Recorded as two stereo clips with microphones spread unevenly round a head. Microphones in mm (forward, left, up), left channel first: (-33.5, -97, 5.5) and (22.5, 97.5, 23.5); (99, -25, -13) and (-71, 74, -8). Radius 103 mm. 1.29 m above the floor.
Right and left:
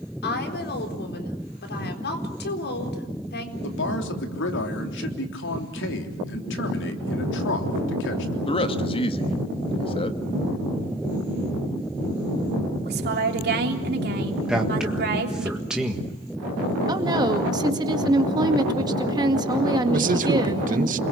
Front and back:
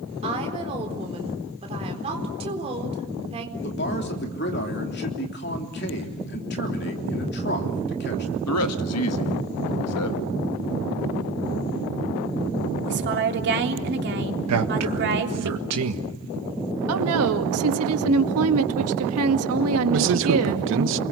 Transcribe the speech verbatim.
I'm an old woman, but I am not too old, thank... The bars of the gridiron should be concave and terminate in a trough to catch them. The rest is easy, Seb. Was followed again and again by the brave... thirteen. Oh no, since it is an employment which depends only on Missus Hooperton's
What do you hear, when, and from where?
0.2 s a woman speaking: 145° right, 4 m
3.6 s a man speaking: 75° right, 3.5 m
8.5 s a man speaking: 40° right, 1.7 m
12.8 s a woman speaking: 115° left, 3.5 m
14.5 s a man speaking: 160° left, 1.7 m
16.9 s a woman speaking: 145° left, 2 m
19.9 s a man speaking: 125° left, 1.0 m